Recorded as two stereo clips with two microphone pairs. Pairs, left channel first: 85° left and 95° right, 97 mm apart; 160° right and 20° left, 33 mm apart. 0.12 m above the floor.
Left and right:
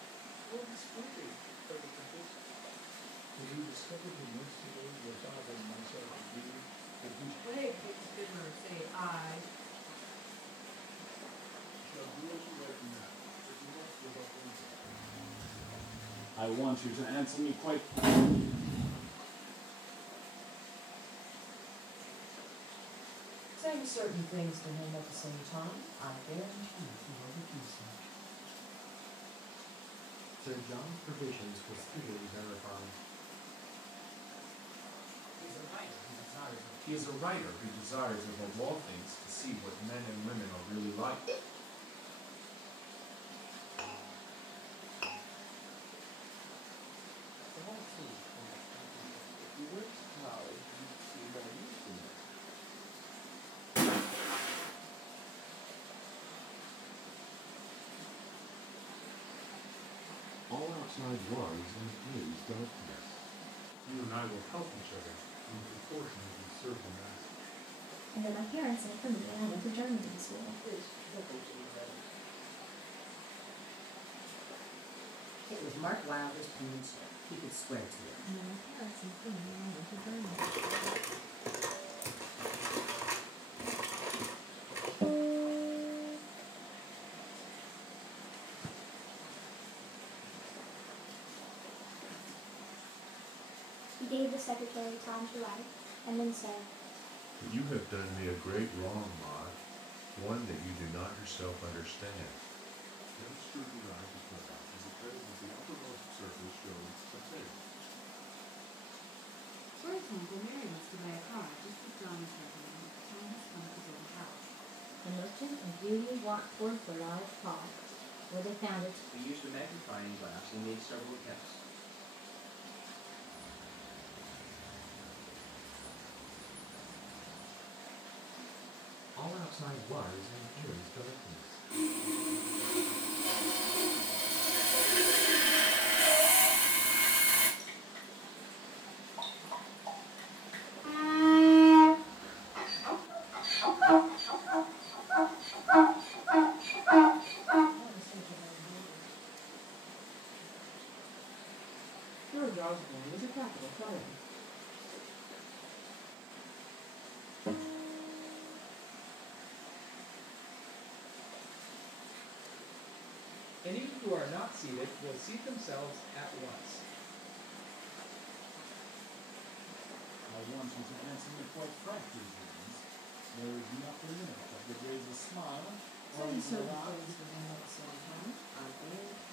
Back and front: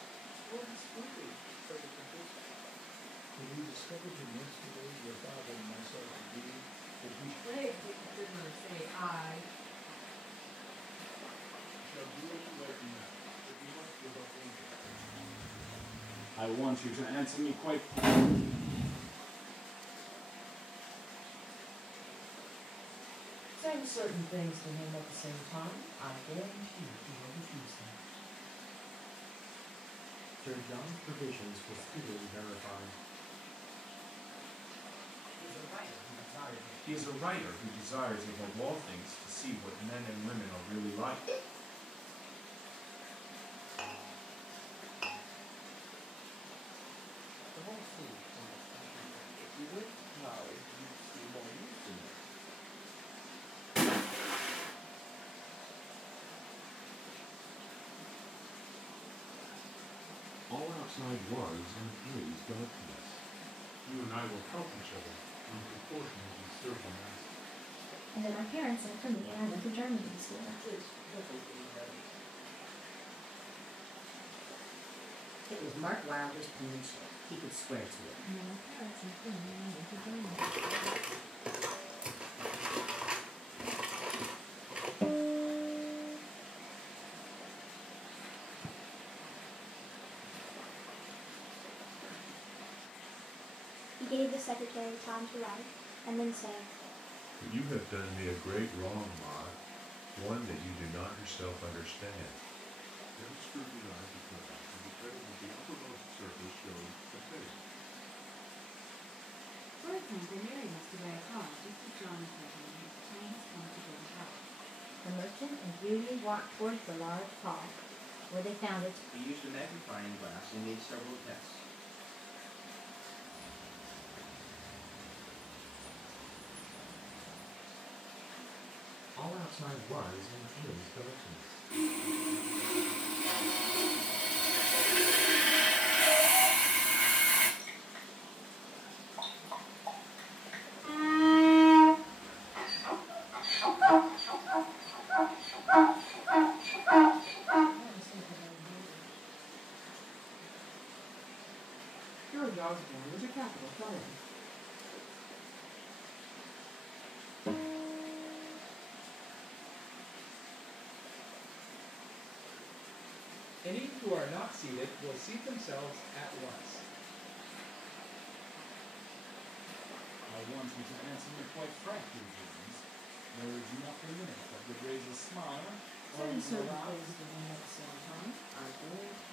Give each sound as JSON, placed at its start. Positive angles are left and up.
{"t": 0.4, "sound": "a man speaking", "azimuth_deg": -170, "distance_m": 2.0}
{"t": 3.4, "sound": "a man speaking", "azimuth_deg": -130, "distance_m": 1.4}
{"t": 7.4, "sound": "a woman speaking", "azimuth_deg": -40, "distance_m": 1.1}
{"t": 11.8, "sound": "a man speaking", "azimuth_deg": -135, "distance_m": 1.4}
{"t": 14.8, "sound": "an alarm clock", "azimuth_deg": 175, "distance_m": 2.0}
{"t": 16.4, "sound": "a man speaking", "azimuth_deg": 145, "distance_m": 1.6}
{"t": 17.9, "sound": "a gunshot", "azimuth_deg": -110, "distance_m": 1.1}
{"t": 23.6, "sound": "a woman speaking", "azimuth_deg": -175, "distance_m": 2.5}
{"t": 30.4, "sound": "a man speaking", "azimuth_deg": -105, "distance_m": 1.1}
{"t": 35.4, "sound": "a man speaking", "azimuth_deg": -175, "distance_m": 2.5}
{"t": 36.9, "sound": "a man speaking", "azimuth_deg": 70, "distance_m": 1.1}
{"t": 41.3, "sound": "a cowbell", "azimuth_deg": -160, "distance_m": 1.5}
{"t": 43.8, "sound": "a clink", "azimuth_deg": 100, "distance_m": 0.8}
{"t": 47.5, "sound": "a man speaking", "azimuth_deg": 170, "distance_m": 1.9}
{"t": 49.4, "sound": "a woman speaking", "azimuth_deg": 180, "distance_m": 1.8}
{"t": 53.8, "sound": "a splash", "azimuth_deg": 135, "distance_m": 2.0}
{"t": 60.5, "sound": "a man speaking", "azimuth_deg": 95, "distance_m": 1.6}
{"t": 63.9, "sound": "a man speaking", "azimuth_deg": -125, "distance_m": 1.1}
{"t": 68.1, "sound": "a woman speaking", "azimuth_deg": -140, "distance_m": 2.0}
{"t": 70.6, "sound": "a man speaking", "azimuth_deg": -140, "distance_m": 1.9}
{"t": 75.5, "sound": "a woman speaking", "azimuth_deg": 85, "distance_m": 1.3}
{"t": 78.2, "sound": "a woman speaking", "azimuth_deg": -5, "distance_m": 1.5}
{"t": 80.0, "sound": "a drawer", "azimuth_deg": -35, "distance_m": 0.6}
{"t": 85.0, "sound": "a guitar", "azimuth_deg": -95, "distance_m": 0.8}
{"t": 88.3, "sound": "a drawer", "azimuth_deg": -15, "distance_m": 1.0}
{"t": 94.0, "sound": "a woman speaking", "azimuth_deg": 165, "distance_m": 1.7}
{"t": 97.4, "sound": "a man speaking", "azimuth_deg": 0, "distance_m": 1.0}
{"t": 103.2, "sound": "a man speaking", "azimuth_deg": 170, "distance_m": 1.3}
{"t": 109.8, "sound": "a woman speaking", "azimuth_deg": 45, "distance_m": 1.2}
{"t": 115.0, "sound": "a woman speaking", "azimuth_deg": -145, "distance_m": 1.7}
{"t": 119.1, "sound": "a man speaking", "azimuth_deg": 140, "distance_m": 1.1}
{"t": 123.2, "sound": "keys jangling", "azimuth_deg": -160, "distance_m": 1.8}
{"t": 129.2, "sound": "a man speaking", "azimuth_deg": -35, "distance_m": 1.3}
{"t": 131.7, "sound": "sawing", "azimuth_deg": -155, "distance_m": 2.0}
{"t": 137.6, "sound": "dripping", "azimuth_deg": -140, "distance_m": 1.9}
{"t": 140.8, "sound": "a shout", "azimuth_deg": -10, "distance_m": 1.4}
{"t": 147.7, "sound": "a woman speaking", "azimuth_deg": -160, "distance_m": 1.6}
{"t": 152.3, "sound": "a woman speaking", "azimuth_deg": -125, "distance_m": 2.0}
{"t": 157.5, "sound": "a guitar", "azimuth_deg": -150, "distance_m": 1.4}
{"t": 163.6, "sound": "a woman speaking", "azimuth_deg": 165, "distance_m": 2.0}
{"t": 170.3, "sound": "a man speaking", "azimuth_deg": 95, "distance_m": 1.5}
{"t": 176.1, "sound": "a woman speaking", "azimuth_deg": 80, "distance_m": 1.3}